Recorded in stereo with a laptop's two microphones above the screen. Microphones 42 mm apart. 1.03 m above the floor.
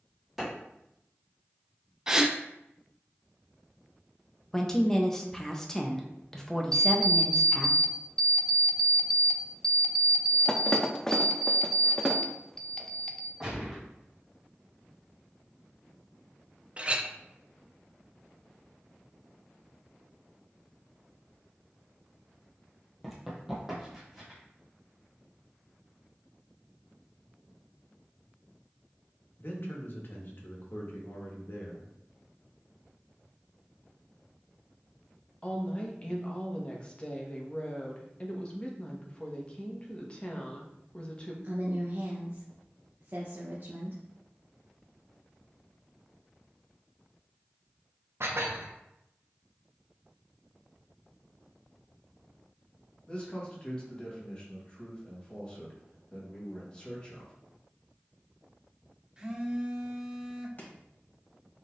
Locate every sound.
0.4 s a clap: 5° right (ahead or behind), 1.7 m
2.1 s a gasp: 15° right (ahead or behind), 0.5 m
4.5 s a woman speaking: 10° left (ahead or behind), 0.7 m
6.7 s an alarm clock: 15° left (ahead or behind), 0.5 m
13.4 s a gunshot: 5° right (ahead or behind), 2.5 m
16.8 s a clink: 25° right (ahead or behind), 0.5 m
23.0 s running footsteps: 5° right (ahead or behind), 1.3 m
29.4 s a man speaking: 55° left (ahead or behind), 1.3 m
35.4 s a woman speaking: 25° left (ahead or behind), 1.2 m
41.4 s a woman speaking: 50° right (ahead or behind), 0.9 m
48.2 s dishes clattering: 65° right (ahead or behind), 0.8 m
53.1 s a man speaking: 20° left (ahead or behind), 1.3 m
59.2 s a phone buzzing: 20° right (ahead or behind), 0.6 m
60.6 s chopping: 35° left (ahead or behind), 2 m